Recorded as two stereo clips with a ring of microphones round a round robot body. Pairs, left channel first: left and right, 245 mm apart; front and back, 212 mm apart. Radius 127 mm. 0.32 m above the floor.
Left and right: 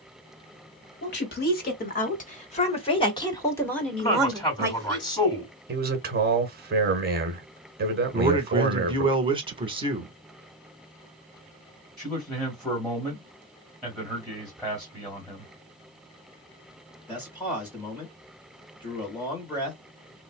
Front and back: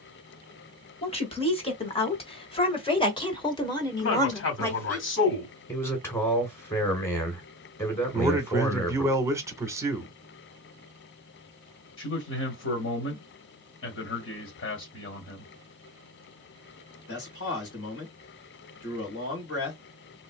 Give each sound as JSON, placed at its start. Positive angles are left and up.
{"t": 1.0, "sound": "a woman speaking", "azimuth_deg": 55, "distance_m": 2.0}
{"t": 4.0, "sound": "a man speaking", "azimuth_deg": 20, "distance_m": 2.5}
{"t": 5.7, "sound": "a man speaking", "azimuth_deg": -70, "distance_m": 1.5}
{"t": 8.1, "sound": "a man speaking", "azimuth_deg": -125, "distance_m": 1.0}
{"t": 12.0, "sound": "a man speaking", "azimuth_deg": 5, "distance_m": 1.7}
{"t": 17.1, "sound": "a man speaking", "azimuth_deg": 20, "distance_m": 2.0}